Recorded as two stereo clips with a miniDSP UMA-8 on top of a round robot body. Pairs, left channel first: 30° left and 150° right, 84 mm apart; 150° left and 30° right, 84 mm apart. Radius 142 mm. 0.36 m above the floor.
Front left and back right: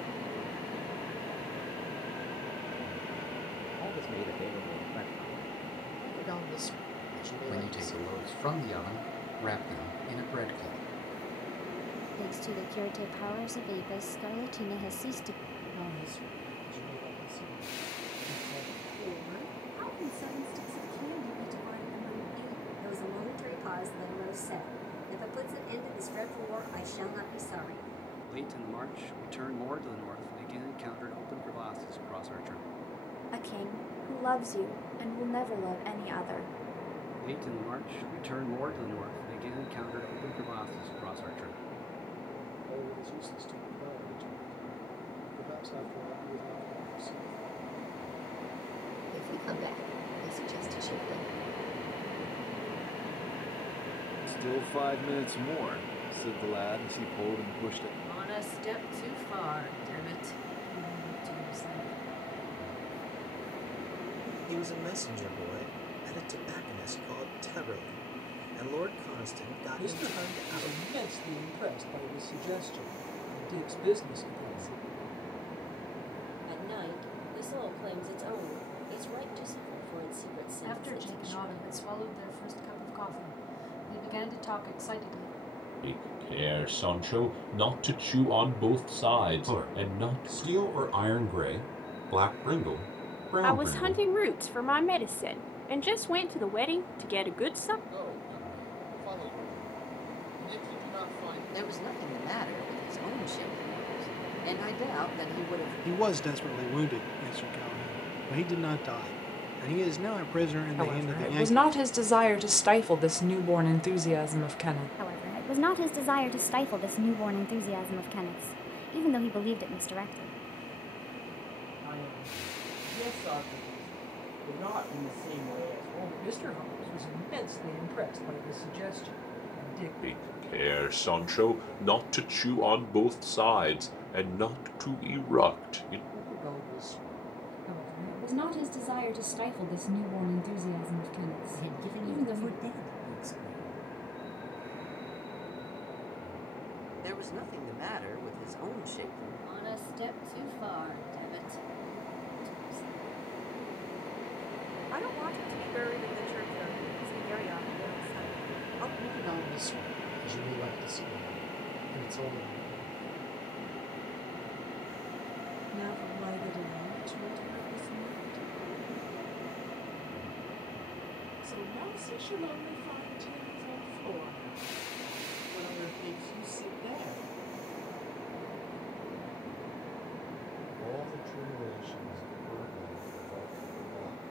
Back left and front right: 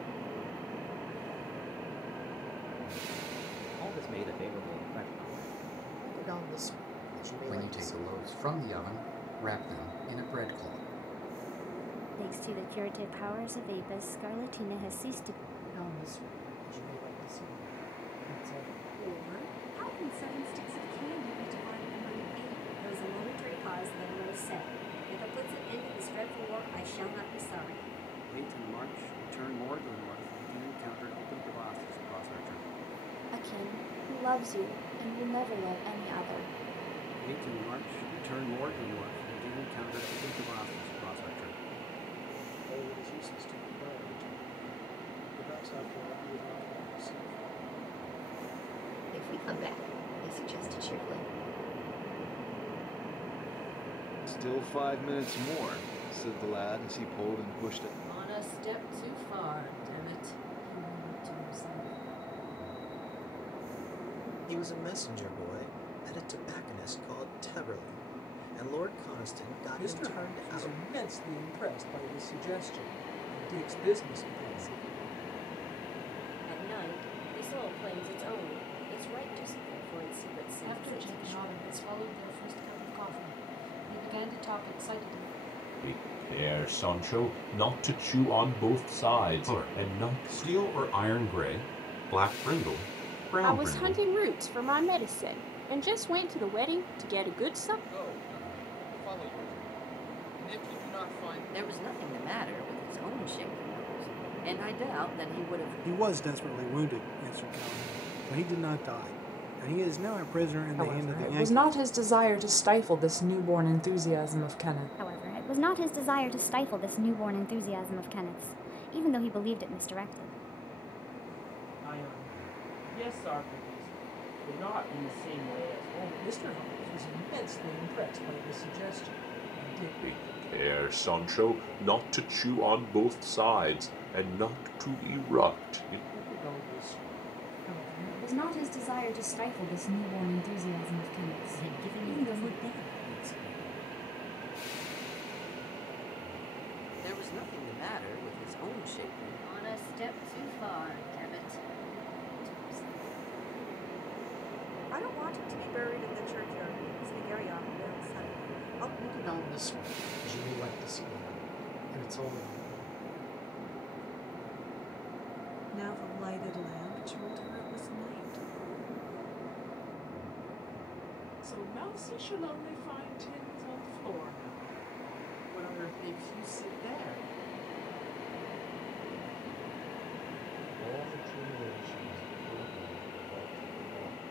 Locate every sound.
3.8 s a man speaking: 75° left, 1.7 m; by 5.8 s 30° right, 2 m
6.0 s a man speaking: 15° left, 1.7 m
7.5 s a man speaking: 5° left, 2.5 m
12.2 s a woman speaking: 20° left, 1.0 m
15.5 s a man speaking: 140° right, 5 m
19.0 s a woman speaking: 110° right, 5.5 m
22.8 s a woman speaking: 95° right, 3.5 m
28.3 s a man speaking: 130° left, 1.1 m
33.3 s a woman speaking: 25° right, 1.6 m
37.2 s a man speaking: 80° right, 1.7 m
42.7 s a man speaking: 125° right, 5.5 m
49.1 s a woman speaking: 110° right, 6 m
54.3 s a man speaking: 85° left, 1.2 m
58.0 s a woman speaking: 60° right, 3.5 m
64.5 s a man speaking: 175° right, 1.7 m
69.8 s a woman speaking: 160° right, 2.5 m
76.5 s a woman speaking: 140° right, 3.5 m
80.6 s a woman speaking: 20° right, 3 m
85.8 s a man speaking: 155° right, 5 m
89.5 s a man speaking: 135° right, 4.5 m
93.4 s a woman speaking: 30° right, 1.1 m
97.9 s a man speaking: 130° right, 2.5 m
101.5 s a woman speaking: 30° left, 1.5 m
105.8 s a man speaking: 40° right, 0.8 m
110.8 s a woman speaking: 65° right, 2 m
115.0 s a woman speaking: 90° left, 0.9 m
121.8 s a man speaking: 125° right, 2.5 m
126.2 s a woman speaking: 75° right, 3.5 m
130.0 s a man speaking: straight ahead, 2 m
136.1 s a man speaking: 155° right, 1.4 m
137.7 s a woman speaking: 155° right, 4.5 m
141.5 s a man speaking: 95° right, 4 m
147.0 s a woman speaking: 175° right, 1.6 m
149.4 s a woman speaking: 130° right, 3.5 m
154.9 s a woman speaking: 85° right, 1.5 m
159.0 s a man speaking: 125° right, 5 m
165.7 s a woman speaking: 120° right, 4.5 m
171.4 s a woman speaking: 130° right, 5 m
175.5 s a woman speaking: 145° right, 4.5 m
180.8 s a man speaking: 70° right, 2.5 m